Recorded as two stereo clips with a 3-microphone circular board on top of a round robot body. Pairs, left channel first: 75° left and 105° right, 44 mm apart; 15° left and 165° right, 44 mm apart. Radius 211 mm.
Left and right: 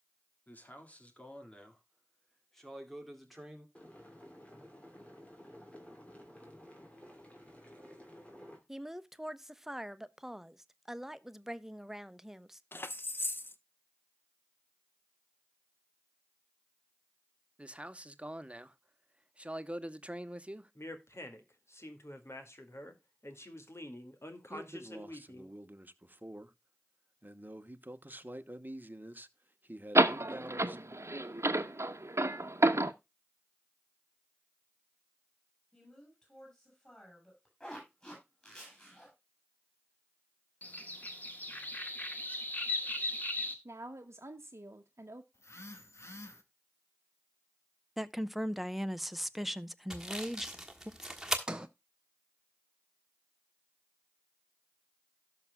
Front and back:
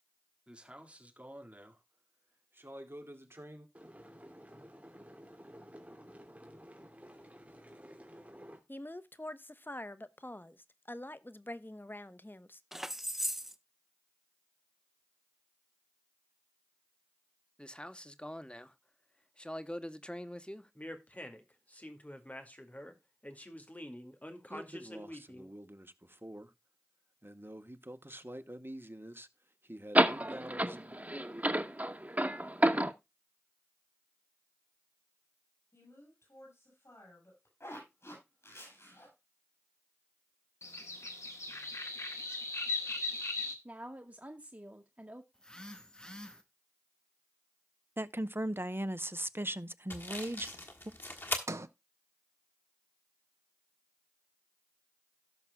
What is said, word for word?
This house is gone now. Shall I go to the train? He moved towards the fire, but paused. A light was breaking around him. This house is gone now. Shall I go to the train with you? Mere panic seemed to have mastered her, and she was leaning, unconscious and weeping. He had been lost in the wilderness before, and though he felt a slight uneasiness, he had no doubts. He moved towards the fire, but... Now it was unsealed and open. That confirmed Diana's suspicions, and rage...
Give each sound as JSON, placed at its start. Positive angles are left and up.
{"t": 0.5, "sound": "a man speaking", "azimuth_deg": 125, "distance_m": 2.0}
{"t": 3.8, "sound": "boiling", "azimuth_deg": 135, "distance_m": 2.5}
{"t": 8.7, "sound": "a woman speaking", "azimuth_deg": -20, "distance_m": 0.9}
{"t": 12.7, "sound": "keys jangling", "azimuth_deg": 115, "distance_m": 0.7}
{"t": 17.6, "sound": "a man speaking", "azimuth_deg": -45, "distance_m": 1.1}
{"t": 20.8, "sound": "a man speaking", "azimuth_deg": 70, "distance_m": 2.0}
{"t": 24.5, "sound": "a man speaking", "azimuth_deg": -145, "distance_m": 1.2}
{"t": 29.9, "sound": "a door slam", "azimuth_deg": -110, "distance_m": 0.9}
{"t": 35.7, "sound": "a woman speaking", "azimuth_deg": 10, "distance_m": 9.5}
{"t": 37.6, "sound": "a zipper", "azimuth_deg": 10, "distance_m": 9.0}
{"t": 40.6, "sound": "a bird", "azimuth_deg": 25, "distance_m": 1.5}
{"t": 43.6, "sound": "a woman speaking", "azimuth_deg": -110, "distance_m": 0.9}
{"t": 45.3, "sound": "a phone buzzing", "azimuth_deg": 90, "distance_m": 1.4}
{"t": 48.0, "sound": "a woman speaking", "azimuth_deg": 170, "distance_m": 0.9}
{"t": 49.9, "sound": "sawing", "azimuth_deg": -25, "distance_m": 1.4}
{"t": 51.5, "sound": "a sliding door", "azimuth_deg": -175, "distance_m": 0.6}